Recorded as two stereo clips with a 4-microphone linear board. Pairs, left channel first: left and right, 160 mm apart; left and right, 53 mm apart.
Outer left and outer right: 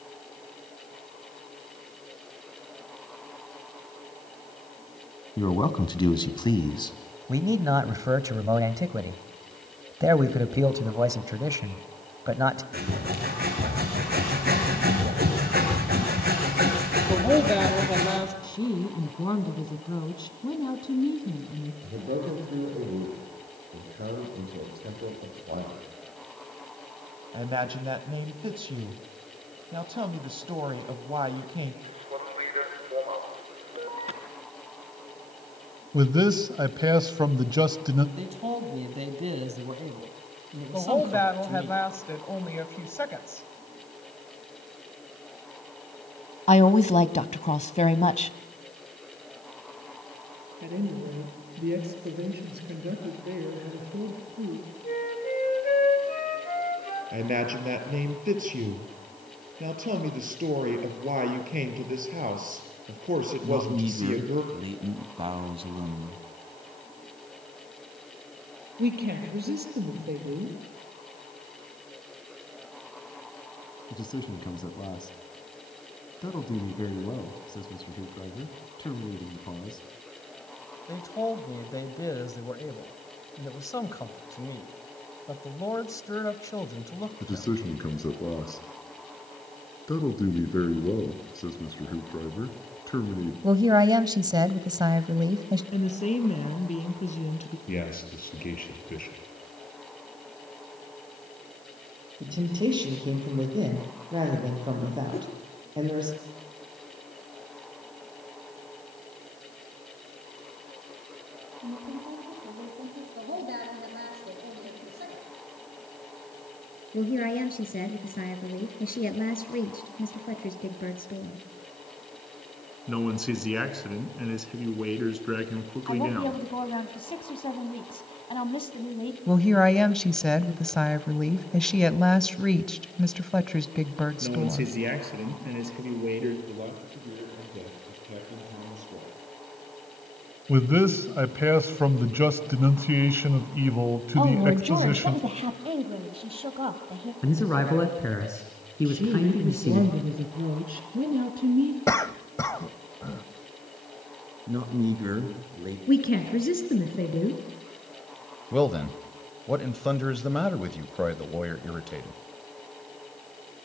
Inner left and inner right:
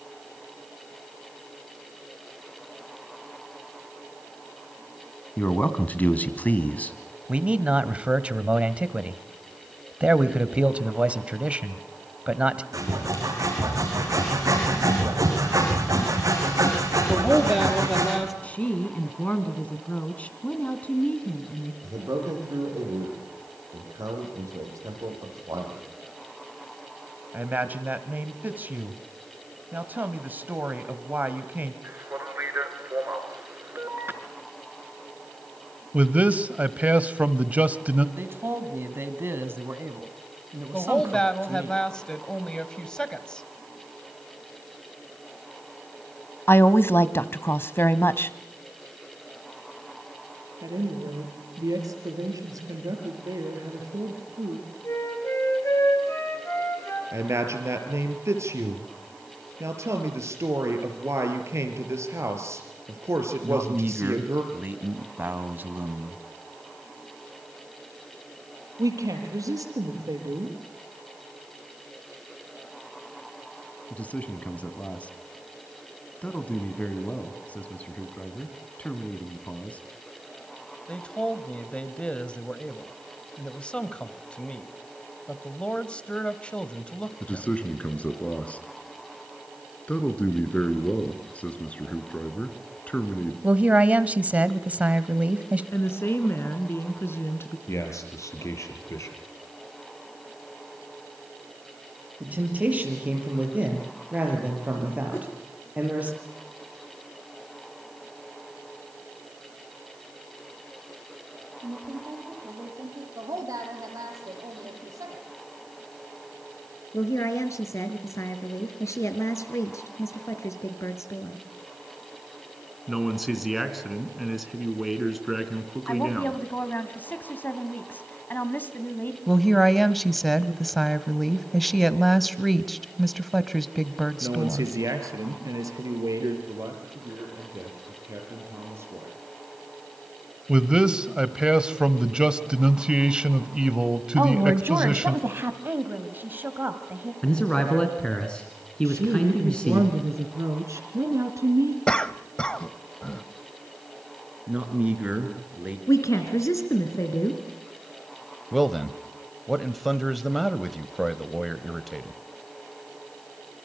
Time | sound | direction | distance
5.4 | a man speaking | 25° left (ahead or behind) | 2.0 m
7.3 | a man speaking | 20° right (ahead or behind) | 1.3 m
12.7 | sawing | 70° right (ahead or behind) | 9 m
17.1 | a woman speaking | centre (ahead or behind) | 5 m
18.4 | a woman speaking | 25° left (ahead or behind) | 2.5 m
21.8 | a man speaking | 70° right (ahead or behind) | 9 m
27.3 | a man speaking | 30° right (ahead or behind) | 1.5 m
31.8 | a man speaking | 40° right (ahead or behind) | 4.5 m
35.9 | a man speaking | 25° right (ahead or behind) | 1.1 m
38.2 | a man speaking | 40° right (ahead or behind) | 2.5 m
40.7 | a woman speaking | 15° left (ahead or behind) | 1.7 m
46.5 | a woman speaking | 45° left (ahead or behind) | 1.3 m
50.6 | a woman speaking | 75° right (ahead or behind) | 6 m
54.8 | a flute | 55° left (ahead or behind) | 4.5 m
57.1 | a man speaking | 55° right (ahead or behind) | 4.5 m
63.4 | a man speaking | 35° right (ahead or behind) | 1.8 m
68.8 | a woman speaking | 75° right (ahead or behind) | 6.5 m
73.9 | a man speaking | 25° left (ahead or behind) | 2.5 m
80.9 | a man speaking | 20° left (ahead or behind) | 1.5 m
87.2 | a man speaking | 20° left (ahead or behind) | 3 m
93.4 | a woman speaking | 25° right (ahead or behind) | 1.2 m
95.7 | a woman speaking | 45° left (ahead or behind) | 2.5 m
97.7 | a man speaking | 60° left (ahead or behind) | 5.5 m
102.2 | a man speaking | 25° right (ahead or behind) | 7 m
105.1 | a whoosh | 40° left (ahead or behind) | 4.5 m
111.6 | a woman speaking | 45° right (ahead or behind) | 6.5 m
113.2 | a woman speaking | 80° right | 8 m
116.9 | a woman speaking | 60° left (ahead or behind) | 3.5 m
122.9 | a man speaking | centre (ahead or behind) | 3 m
125.9 | a woman speaking | 30° left (ahead or behind) | 2 m
129.3 | a woman speaking | 5° left (ahead or behind) | 1.2 m
134.2 | a man speaking | 75° right (ahead or behind) | 4.5 m
136.5 | a man speaking | 45° right (ahead or behind) | 6 m
140.5 | a man speaking | 15° right (ahead or behind) | 1.4 m
144.2 | a woman speaking | 40° right (ahead or behind) | 1.6 m
145.7 | a woman speaking | 35° right (ahead or behind) | 1.7 m
147.2 | a man speaking | 15° left (ahead or behind) | 3 m
148.8 | a woman speaking | 60° right (ahead or behind) | 2.5 m
151.9 | a cough | 15° left (ahead or behind) | 0.9 m
154.5 | a man speaking | 25° right (ahead or behind) | 3.5 m
155.9 | a woman speaking | 60° left (ahead or behind) | 3 m
158.5 | a man speaking | centre (ahead or behind) | 1.0 m